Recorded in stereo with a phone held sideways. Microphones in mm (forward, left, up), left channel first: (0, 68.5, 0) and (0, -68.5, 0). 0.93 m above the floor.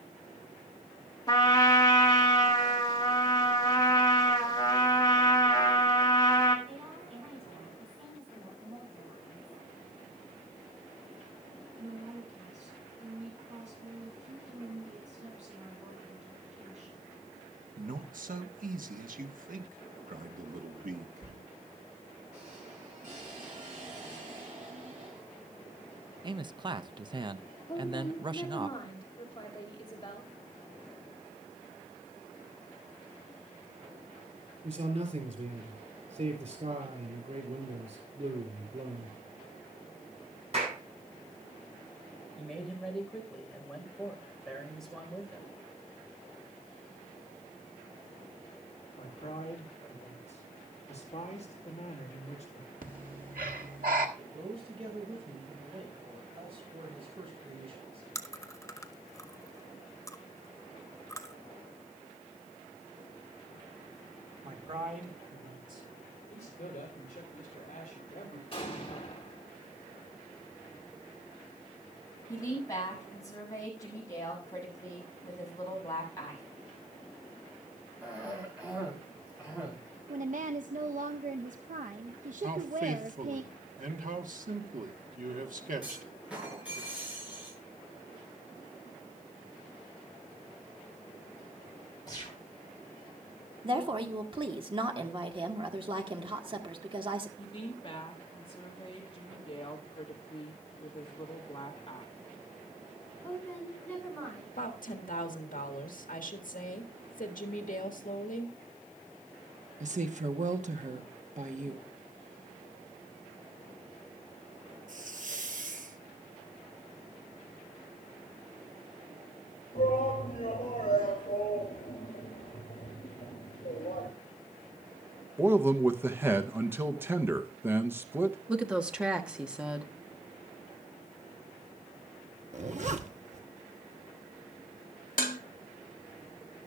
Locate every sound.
1.3 s a trumpet: 30° left (ahead or behind), 2.0 m
6.7 s a woman speaking: 45° right (ahead or behind), 7.5 m
11.8 s a woman speaking: 50° right (ahead or behind), 8.5 m
17.8 s a man speaking: 70° right (ahead or behind), 1.1 m
21.2 s a squeak: 60° right (ahead or behind), 9 m
26.2 s a man speaking: 30° right (ahead or behind), 0.5 m
27.7 s a woman speaking: 30° left (ahead or behind), 2.5 m
34.6 s a man speaking: 55° right (ahead or behind), 3.5 m
40.5 s a clap: 45° right (ahead or behind), 8 m
42.4 s a man speaking: 5° left (ahead or behind), 4.5 m
49.0 s a man speaking: 50° left (ahead or behind), 1.7 m
52.8 s breathing: 75° right (ahead or behind), 1.6 m
54.2 s a man speaking: 40° right (ahead or behind), 5.5 m
58.1 s chewing: 20° left (ahead or behind), 0.9 m
64.4 s a man speaking: 65° right (ahead or behind), 2.5 m
66.3 s a man speaking: 55° left (ahead or behind), 4 m
68.5 s an explosion: 40° left (ahead or behind), 3 m
72.3 s a woman speaking: 25° left (ahead or behind), 7 m
78.0 s a cough: 10° right (ahead or behind), 9 m
80.1 s a woman speaking: 60° right (ahead or behind), 0.6 m
82.4 s a man speaking: 65° right (ahead or behind), 1.3 m
85.8 s a clunk: 5° right (ahead or behind), 8 m
92.1 s a gunshot: 30° left (ahead or behind), 4 m
93.6 s a woman speaking: 35° right (ahead or behind), 1.6 m
97.4 s a woman speaking: 35° left (ahead or behind), 1.7 m
103.2 s a woman speaking: 15° left (ahead or behind), 9 m
104.6 s a woman speaking: 70° left (ahead or behind), 1.6 m
109.8 s a woman speaking: 55° right (ahead or behind), 1.3 m
114.9 s a hiss: 65° right (ahead or behind), 1.0 m
119.8 s a shout: 65° left (ahead or behind), 1.7 m
125.4 s a man speaking: 15° right (ahead or behind), 0.8 m
128.5 s a woman speaking: 5° right (ahead or behind), 1.3 m
132.5 s a zipper: 55° right (ahead or behind), 0.9 m
135.2 s dishes clattering: 75° left (ahead or behind), 1.1 m